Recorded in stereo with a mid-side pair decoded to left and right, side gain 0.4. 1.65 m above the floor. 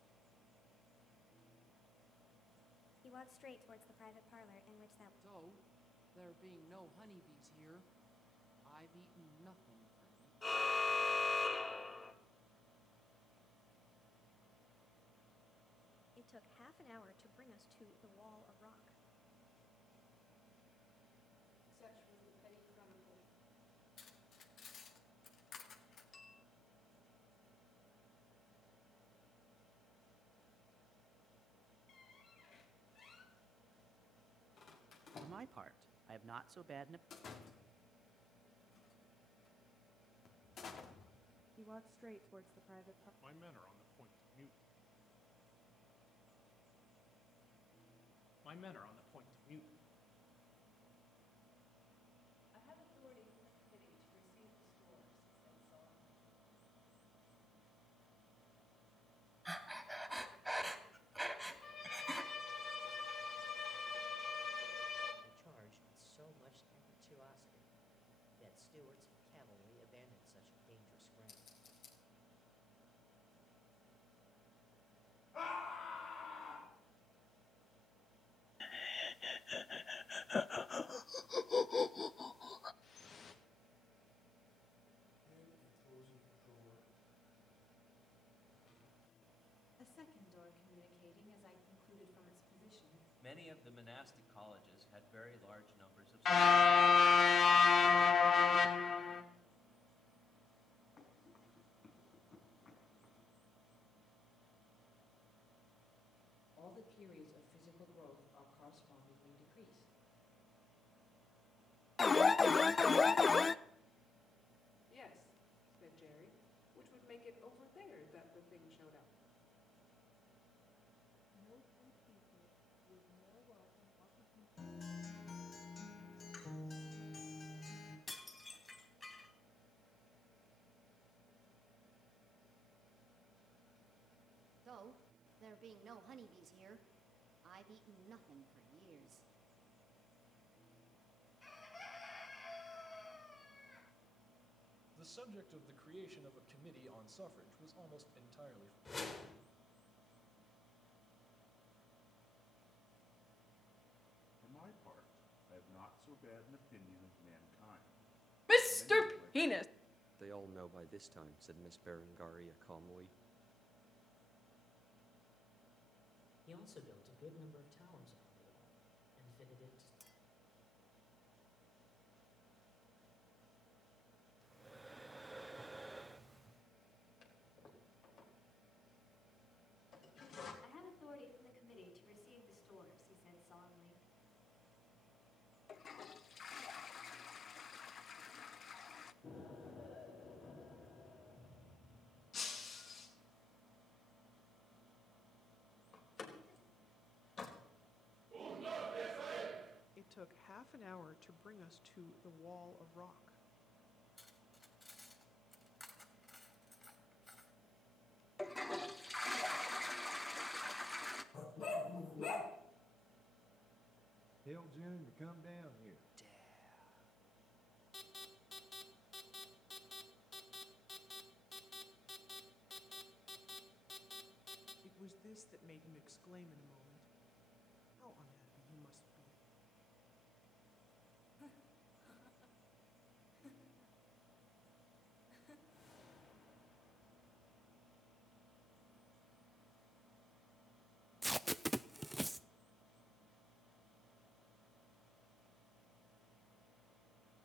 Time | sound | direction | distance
3.0 | a woman speaking | 50° left | 1.9 m
5.2 | a woman speaking | 5° right | 1.8 m
10.4 | a car horn | 25° left | 3.5 m
16.2 | a woman speaking | 25° left | 1.5 m
21.7 | a woman speaking | 60° left | 8 m
24.0 | cutlery clinking | 65° left | 2.5 m
26.1 | a bell | 40° left | 3.5 m
31.9 | a squeak | 65° left | 4.5 m
35.2 | a man speaking | 50° right | 0.7 m
37.1 | a door slam | 60° left | 2.5 m
41.6 | a woman speaking | 10° right | 1.0 m
43.2 | a man speaking | 15° left | 1.2 m
48.4 | a man speaking | 60° left | 2.0 m
52.5 | a woman speaking | 60° left | 9 m
59.5 | breathing | 10° right | 2.5 m
61.6 | a violin | 55° left | 4 m
65.2 | a man speaking | straight ahead | 2.5 m
71.3 | scissors | 70° left | 5.5 m
75.3 | a scream | 50° left | 7.5 m
78.6 | laughter | 35° left | 0.7 m
82.8 | dripping | 60° left | 2 m
85.3 | a drawer | 65° left | 4 m
89.8 | a woman speaking | 50° left | 4.5 m
93.2 | a man speaking | 15° left | 3 m
96.2 | a car horn | 60° left | 3 m
101.0 | running footsteps | 40° left | 5.5 m
106.6 | a woman speaking | 70° left | 8 m
112.0 | an alarm | 35° left | 0.7 m
114.9 | a woman speaking | 50° left | 6 m
121.3 | a woman speaking | 55° left | 2.5 m
124.6 | a guitar | 45° left | 6.5 m
128.1 | dishes clattering | 20° left | 3.5 m
134.7 | a woman speaking | 60° right | 2.5 m
141.4 | a bird | 25° left | 1.7 m
145.0 | a man speaking | 15° right | 2.5 m
148.8 | a whoosh | 35° left | 4 m
154.4 | a man speaking | 45° left | 2.5 m
158.5 | a shout | 15° left | 0.9 m
160.2 | a man speaking | 30° right | 1.0 m
166.5 | a man speaking | 50° left | 6 m
170.0 | a clink | 15° left | 1.6 m
174.4 | breathing | 20° right | 1.0 m
177.2 | a toilet flushing | 60° left | 4 m
180.6 | a woman speaking | 45° left | 6.5 m
185.7 | a toilet flushing | 55° left | 0.8 m
189.2 | an explosion | 60° left | 4.5 m
192.3 | breaking glass | 55° left | 6 m
195.9 | a door slam | 50° left | 5 m
198.3 | a shout | 50° right | 2.0 m
200.0 | a woman speaking | 45° left | 1.1 m
204.2 | cutlery clinking | 15° left | 3 m
208.4 | a toilet flushing | 10° left | 1.5 m
211.3 | a dog barking | 65° left | 5.5 m
214.4 | a man speaking | 10° right | 1.5 m
216.2 | whispering | 15° right | 0.9 m
217.9 | an alarm | 30° left | 3 m
224.8 | a woman speaking | 25° left | 2 m
231.4 | laughter | 20° left | 3 m
235.7 | a whoosh | 55° left | 6.5 m
241.2 | tape being pulled | 5° right | 0.7 m